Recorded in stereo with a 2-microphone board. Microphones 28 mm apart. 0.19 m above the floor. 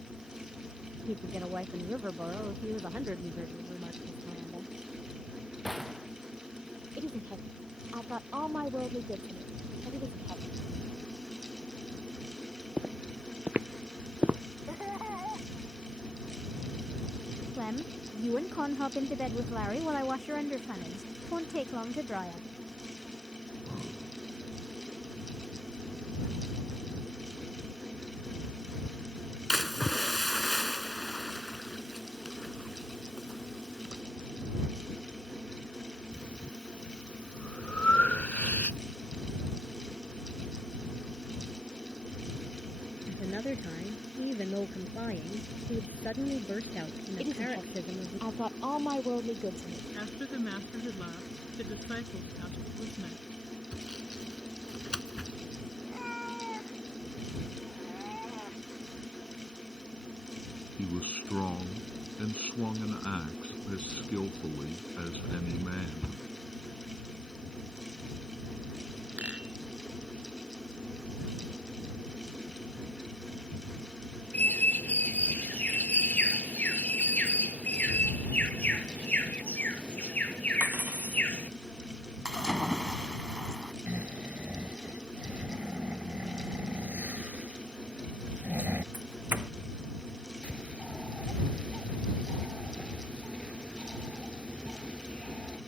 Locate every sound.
1.1 s a woman speaking: 60° right (ahead or behind); by 4.7 s 75° right (ahead or behind)
5.7 s a gunshot: 5° right (ahead or behind)
7.0 s a woman speaking: 50° right (ahead or behind)
12.8 s footsteps: 40° right (ahead or behind); by 14.4 s 75° right (ahead or behind)
14.7 s laughter: 70° right (ahead or behind)
17.6 s a woman speaking: centre (ahead or behind)
23.4 s breathing: 65° right (ahead or behind)
29.5 s a splash: 15° left (ahead or behind)
36.1 s breathing: 60° left (ahead or behind)
43.1 s a woman speaking: 60° left (ahead or behind)
47.2 s a woman speaking: 20° left (ahead or behind)
49.9 s a woman speaking: 55° left (ahead or behind)
53.7 s sawing: 30° left (ahead or behind)
55.8 s a cat meowing: 20° right (ahead or behind)
60.8 s a man speaking: 45° left (ahead or behind)
66.0 s a cupboard door: 30° right (ahead or behind)
69.2 s a rattle: 45° right (ahead or behind)
74.3 s a bird: 65° left (ahead or behind)
80.6 s cutlery clinking: 85° right
82.2 s a splash: 25° right (ahead or behind)
83.9 s snoring: 65° right (ahead or behind)
88.9 s a doorbell: 85° right
90.4 s a bird: 45° left (ahead or behind)